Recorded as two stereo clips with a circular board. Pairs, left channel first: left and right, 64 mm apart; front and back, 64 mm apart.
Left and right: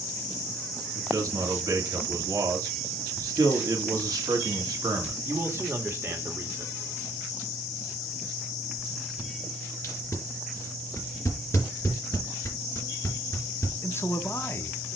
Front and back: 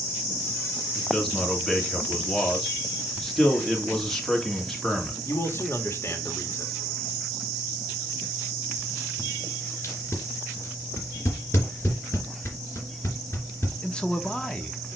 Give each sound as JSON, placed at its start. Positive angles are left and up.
{"t": 0.9, "sound": "a man speaking", "azimuth_deg": -85, "distance_m": 2.0}
{"t": 5.2, "sound": "a man speaking", "azimuth_deg": -45, "distance_m": 1.8}
{"t": 9.8, "sound": "tape being pulled", "azimuth_deg": 45, "distance_m": 2.5}
{"t": 13.8, "sound": "a man speaking", "azimuth_deg": 70, "distance_m": 0.8}